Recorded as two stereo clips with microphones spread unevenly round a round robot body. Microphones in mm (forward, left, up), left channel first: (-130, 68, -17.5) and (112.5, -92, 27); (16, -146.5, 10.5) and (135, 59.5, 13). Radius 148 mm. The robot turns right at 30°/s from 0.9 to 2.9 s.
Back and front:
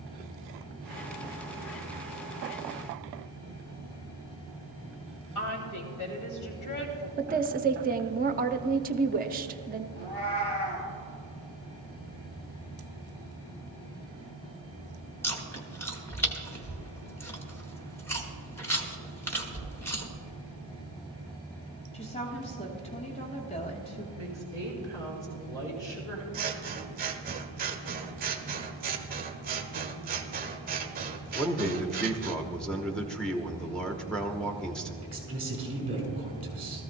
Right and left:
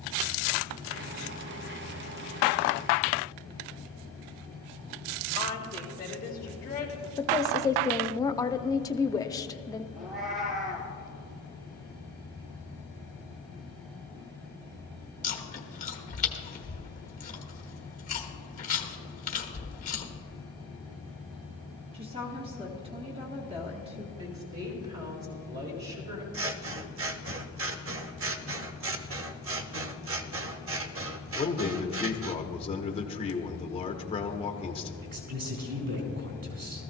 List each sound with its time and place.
5.3 s a woman speaking: 165° left, 3 m
7.2 s a woman speaking: 70° right, 0.6 m
9.9 s a cat meowing: 100° left, 4.5 m
15.2 s chewing: 150° right, 1.3 m
21.9 s a woman speaking: 110° left, 1.3 m
24.1 s a woman speaking: 70° left, 2.5 m
26.3 s scissors: 30° left, 1.0 m
31.4 s a man speaking: 150° right, 1.0 m
35.0 s a woman speaking: 40° left, 4.5 m